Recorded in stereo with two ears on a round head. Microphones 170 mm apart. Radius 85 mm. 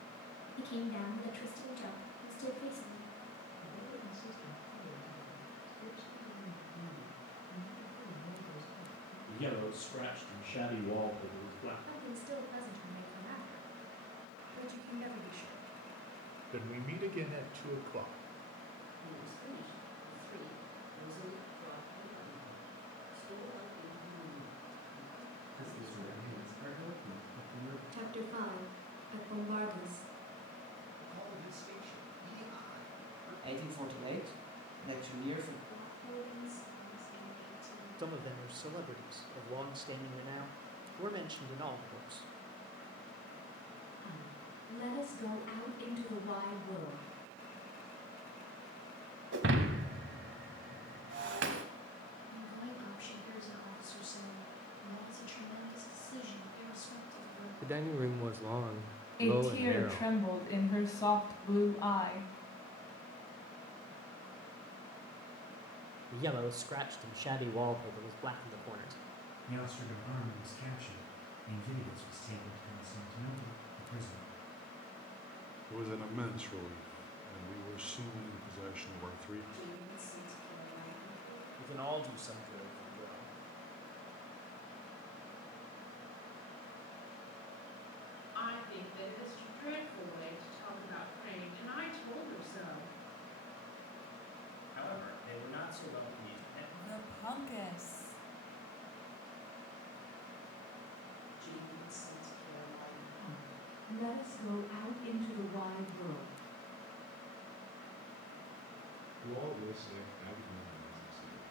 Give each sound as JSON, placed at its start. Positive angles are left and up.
{"t": 0.6, "sound": "a woman speaking", "side_deg": 60, "distance_m": 4.0}
{"t": 3.6, "sound": "a woman speaking", "side_deg": 50, "distance_m": 2.5}
{"t": 9.3, "sound": "a man speaking", "side_deg": 45, "distance_m": 7.5}
{"t": 11.9, "sound": "a woman speaking", "side_deg": -50, "distance_m": 2.5}
{"t": 16.5, "sound": "a man speaking", "side_deg": -45, "distance_m": 1.4}
{"t": 19.0, "sound": "a woman speaking", "side_deg": -50, "distance_m": 4.5}
{"t": 25.6, "sound": "a man speaking", "side_deg": -65, "distance_m": 3.0}
{"t": 27.9, "sound": "a woman speaking", "side_deg": -40, "distance_m": 3.5}
{"t": 31.0, "sound": "a man speaking", "side_deg": -60, "distance_m": 2.5}
{"t": 33.4, "sound": "a man speaking", "side_deg": -30, "distance_m": 2.5}
{"t": 35.7, "sound": "a woman speaking", "side_deg": 35, "distance_m": 6.5}
{"t": 38.0, "sound": "a man speaking", "side_deg": -25, "distance_m": 1.0}
{"t": 44.0, "sound": "a woman speaking", "side_deg": 50, "distance_m": 4.0}
{"t": 49.3, "sound": "breaking glass", "side_deg": -70, "distance_m": 1.2}
{"t": 52.3, "sound": "a woman speaking", "side_deg": 65, "distance_m": 5.0}
{"t": 57.6, "sound": "a man speaking", "side_deg": -10, "distance_m": 0.7}
{"t": 59.2, "sound": "a woman speaking", "side_deg": 20, "distance_m": 2.5}
{"t": 66.1, "sound": "a man speaking", "side_deg": -20, "distance_m": 1.0}
{"t": 69.5, "sound": "a man speaking", "side_deg": 25, "distance_m": 4.0}
{"t": 75.7, "sound": "a man speaking", "side_deg": -5, "distance_m": 1.2}
{"t": 79.5, "sound": "a woman speaking", "side_deg": 40, "distance_m": 8.5}
{"t": 81.6, "sound": "a man speaking", "side_deg": -15, "distance_m": 1.9}
{"t": 88.3, "sound": "a woman speaking", "side_deg": 65, "distance_m": 5.0}
{"t": 94.8, "sound": "a man speaking", "side_deg": 65, "distance_m": 2.5}
{"t": 96.7, "sound": "a woman speaking", "side_deg": 15, "distance_m": 1.9}
{"t": 101.4, "sound": "a woman speaking", "side_deg": 35, "distance_m": 8.5}
{"t": 103.2, "sound": "a woman speaking", "side_deg": 60, "distance_m": 5.5}
{"t": 109.2, "sound": "a man speaking", "side_deg": -65, "distance_m": 4.0}